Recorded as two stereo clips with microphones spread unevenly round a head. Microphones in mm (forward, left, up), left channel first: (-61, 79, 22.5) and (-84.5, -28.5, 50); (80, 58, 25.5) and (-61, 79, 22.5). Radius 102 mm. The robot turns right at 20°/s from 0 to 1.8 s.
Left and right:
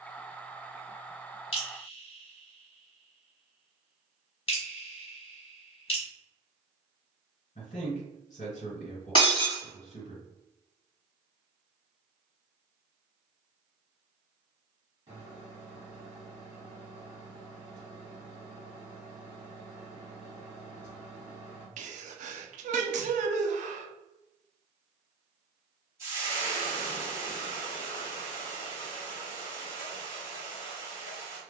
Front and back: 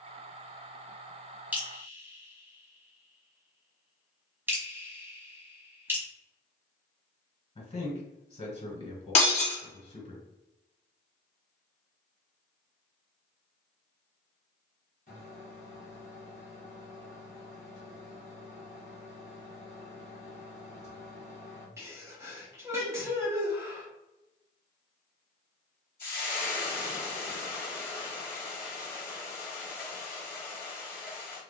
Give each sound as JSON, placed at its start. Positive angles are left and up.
{"t": 1.5, "sound": "dripping", "azimuth_deg": 95, "distance_m": 1.3}
{"t": 7.5, "sound": "a man speaking", "azimuth_deg": 50, "distance_m": 1.3}
{"t": 9.2, "sound": "breaking glass", "azimuth_deg": 10, "distance_m": 1.4}
{"t": 15.1, "sound": "a microwave", "azimuth_deg": -50, "distance_m": 1.2}
{"t": 21.8, "sound": "a sneeze", "azimuth_deg": -110, "distance_m": 0.5}
{"t": 26.0, "sound": "frying", "azimuth_deg": -75, "distance_m": 1.3}